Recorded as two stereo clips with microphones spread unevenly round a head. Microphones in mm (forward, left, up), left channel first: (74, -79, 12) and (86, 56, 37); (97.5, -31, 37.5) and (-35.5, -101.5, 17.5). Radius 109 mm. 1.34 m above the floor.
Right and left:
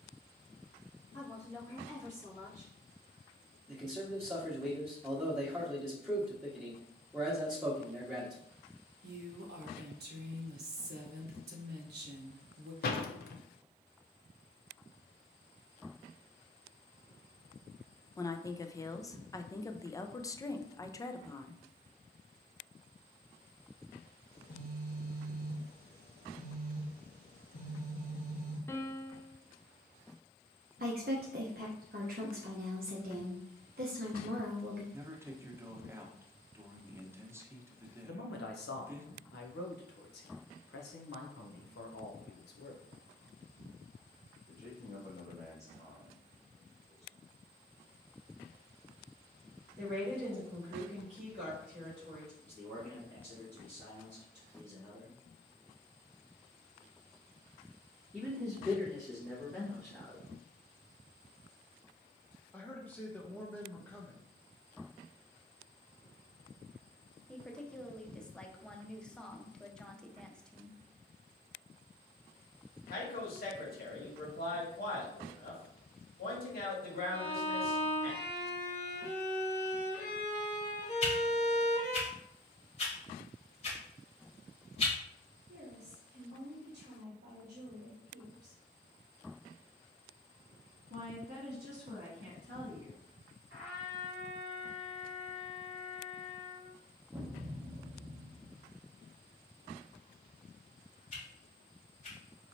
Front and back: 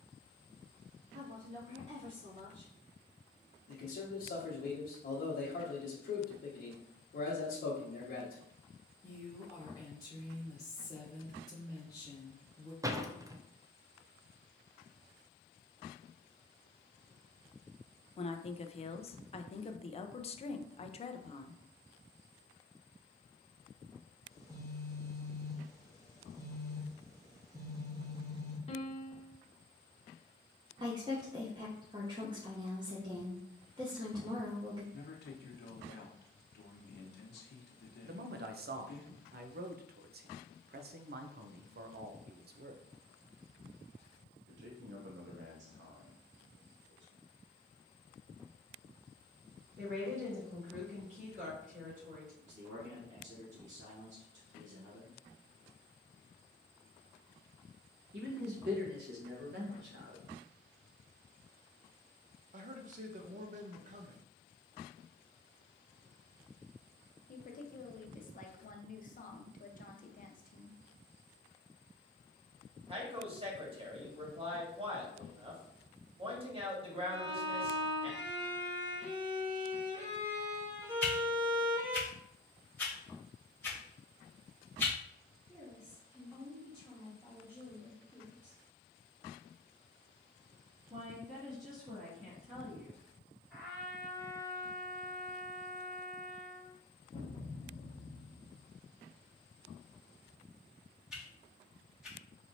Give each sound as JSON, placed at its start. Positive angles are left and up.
{"t": 1.1, "sound": "a woman speaking", "azimuth_deg": -175, "distance_m": 2.0}
{"t": 3.7, "sound": "a man speaking", "azimuth_deg": 0, "distance_m": 1.0}
{"t": 9.0, "sound": "a woman speaking", "azimuth_deg": 100, "distance_m": 0.8}
{"t": 12.8, "sound": "a door slam", "azimuth_deg": -80, "distance_m": 0.6}
{"t": 18.2, "sound": "a woman speaking", "azimuth_deg": -25, "distance_m": 0.5}
{"t": 24.3, "sound": "a phone buzzing", "azimuth_deg": -80, "distance_m": 1.3}
{"t": 28.7, "sound": "a piano", "azimuth_deg": -15, "distance_m": 0.7}
{"t": 30.8, "sound": "a woman speaking", "azimuth_deg": 135, "distance_m": 0.7}
{"t": 34.9, "sound": "a man speaking", "azimuth_deg": 10, "distance_m": 1.0}
{"t": 38.0, "sound": "a man speaking", "azimuth_deg": -125, "distance_m": 0.6}
{"t": 44.5, "sound": "a man speaking", "azimuth_deg": -155, "distance_m": 0.8}
{"t": 49.8, "sound": "a woman speaking", "azimuth_deg": 150, "distance_m": 1.8}
{"t": 52.4, "sound": "a man speaking", "azimuth_deg": 180, "distance_m": 2.0}
{"t": 58.1, "sound": "a man speaking", "azimuth_deg": 180, "distance_m": 1.0}
{"t": 62.5, "sound": "a man speaking", "azimuth_deg": -165, "distance_m": 0.6}
{"t": 67.3, "sound": "a woman speaking", "azimuth_deg": -10, "distance_m": 0.9}
{"t": 72.9, "sound": "a man speaking", "azimuth_deg": -100, "distance_m": 1.7}
{"t": 77.1, "sound": "a violin", "azimuth_deg": -170, "distance_m": 2.0}
{"t": 81.0, "sound": "a whoosh", "azimuth_deg": -50, "distance_m": 1.4}
{"t": 85.5, "sound": "a woman speaking", "azimuth_deg": 130, "distance_m": 1.1}
{"t": 90.9, "sound": "a woman speaking", "azimuth_deg": 135, "distance_m": 1.9}
{"t": 93.5, "sound": "a trumpet", "azimuth_deg": 125, "distance_m": 1.3}
{"t": 97.1, "sound": "a thud", "azimuth_deg": 35, "distance_m": 0.8}
{"t": 101.1, "sound": "a whoosh", "azimuth_deg": -70, "distance_m": 1.6}